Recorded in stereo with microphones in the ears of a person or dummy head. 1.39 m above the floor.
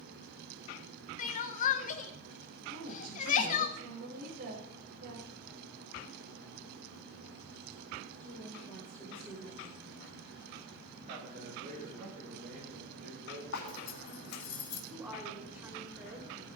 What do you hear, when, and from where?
1.2 s crying: 45° left (ahead or behind), 0.7 m
2.7 s a woman speaking: 55° right (ahead or behind), 4 m
8.2 s a woman speaking: 10° left (ahead or behind), 3 m
11.1 s a man speaking: 45° right (ahead or behind), 7 m
13.5 s a zipper: 65° left (ahead or behind), 2 m
14.9 s a woman speaking: 15° right (ahead or behind), 3.5 m